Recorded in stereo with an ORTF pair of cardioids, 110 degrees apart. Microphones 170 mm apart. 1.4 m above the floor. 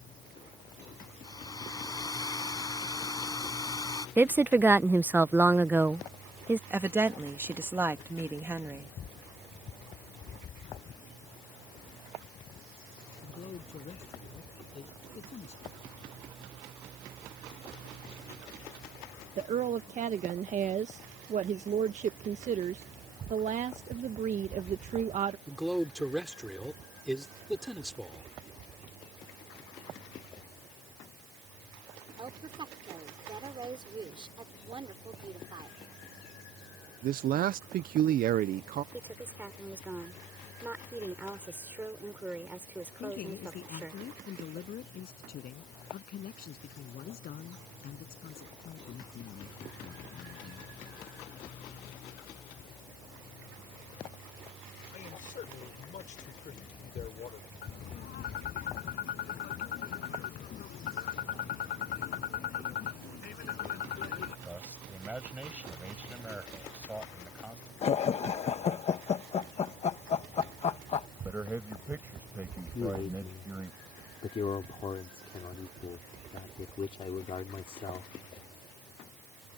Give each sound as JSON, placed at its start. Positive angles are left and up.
{"t": 1.2, "sound": "a hair dryer", "azimuth_deg": 20}
{"t": 4.2, "sound": "a woman speaking", "azimuth_deg": -10}
{"t": 6.7, "sound": "a woman speaking", "azimuth_deg": -15}
{"t": 13.2, "sound": "a man speaking", "azimuth_deg": 35}
{"t": 19.4, "sound": "a woman speaking", "azimuth_deg": -45}
{"t": 25.5, "sound": "a man speaking", "azimuth_deg": -5}
{"t": 32.2, "sound": "a woman speaking", "azimuth_deg": -25}
{"t": 37.0, "sound": "a man speaking", "azimuth_deg": -60}
{"t": 38.9, "sound": "a woman speaking", "azimuth_deg": -10}
{"t": 43.0, "sound": "a man speaking", "azimuth_deg": 55}
{"t": 48.6, "sound": "a man speaking", "azimuth_deg": 55}
{"t": 54.9, "sound": "a man speaking", "azimuth_deg": 50}
{"t": 57.6, "sound": "tapping", "azimuth_deg": 60}
{"t": 64.5, "sound": "a man speaking", "azimuth_deg": -10}
{"t": 67.8, "sound": "laughter", "azimuth_deg": 40}
{"t": 71.2, "sound": "a man speaking", "azimuth_deg": -10}
{"t": 72.7, "sound": "a man speaking", "azimuth_deg": 35}